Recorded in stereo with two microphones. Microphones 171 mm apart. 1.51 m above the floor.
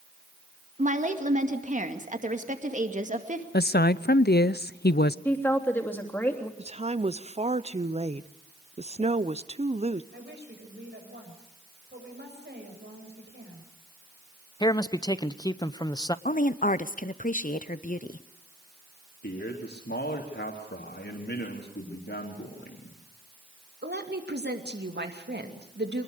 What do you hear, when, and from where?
0.8 s a woman speaking: 45° right (ahead or behind), 2 m
3.5 s a woman speaking: 70° left (ahead or behind), 0.7 m
5.2 s a woman speaking: 10° left (ahead or behind), 3.5 m
6.6 s a woman speaking: 40° right (ahead or behind), 0.7 m
10.1 s a woman speaking: 80° right, 6.5 m
14.6 s a man speaking: 25° left (ahead or behind), 0.8 m
16.2 s a woman speaking: 50° left (ahead or behind), 0.7 m
19.2 s a man speaking: 80° left, 3.5 m
23.8 s a woman speaking: 85° right, 2.5 m